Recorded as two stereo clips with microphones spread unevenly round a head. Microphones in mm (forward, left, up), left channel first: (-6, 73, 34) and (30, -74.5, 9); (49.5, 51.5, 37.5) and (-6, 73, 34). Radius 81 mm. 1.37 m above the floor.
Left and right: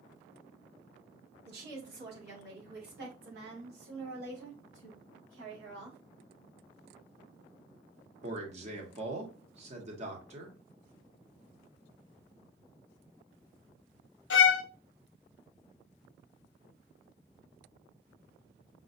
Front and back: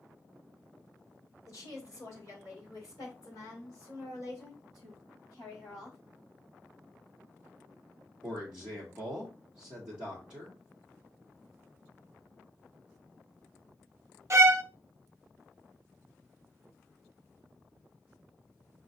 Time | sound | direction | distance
1.5 | a woman speaking | 70° right | 1.6 m
8.2 | a man speaking | 120° right | 1.2 m
14.3 | a violin | 120° left | 0.6 m